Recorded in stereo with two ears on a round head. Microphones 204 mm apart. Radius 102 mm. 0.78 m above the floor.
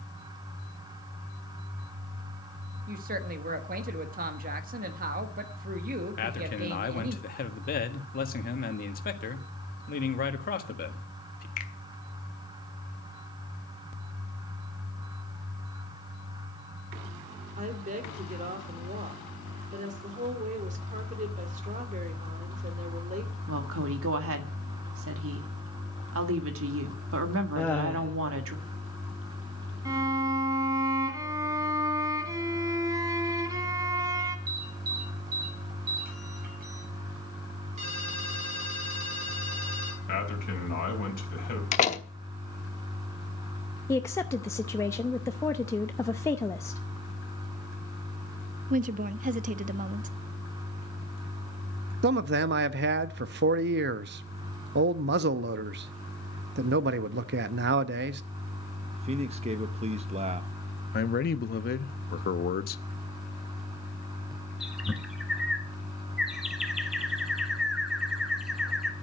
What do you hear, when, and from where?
2.9 s a woman speaking: 40° right (ahead or behind), 1.3 m
6.2 s a man speaking: 40° left (ahead or behind), 1.6 m
11.6 s a finger snap: 35° left (ahead or behind), 1.6 m
17.6 s a woman speaking: 35° right (ahead or behind), 2.0 m
23.5 s a woman speaking: 65° right (ahead or behind), 1.7 m
27.6 s laughter: 5° left (ahead or behind), 1.3 m
29.9 s a violin: 15° right (ahead or behind), 1.1 m
34.5 s an alarm: 40° right (ahead or behind), 6 m
37.8 s a ringtone: 30° right (ahead or behind), 8.5 m
40.1 s a man speaking: 40° left (ahead or behind), 4 m
41.7 s a door slam: 30° left (ahead or behind), 1.0 m
43.9 s a woman speaking: 10° left (ahead or behind), 0.6 m
48.7 s a woman speaking: 35° right (ahead or behind), 0.7 m
52.0 s a man speaking: 50° right (ahead or behind), 0.7 m
58.9 s a man speaking: 30° right (ahead or behind), 0.8 m
60.9 s a man speaking: 40° left (ahead or behind), 0.8 m
64.6 s a bird: centre (ahead or behind), 1.4 m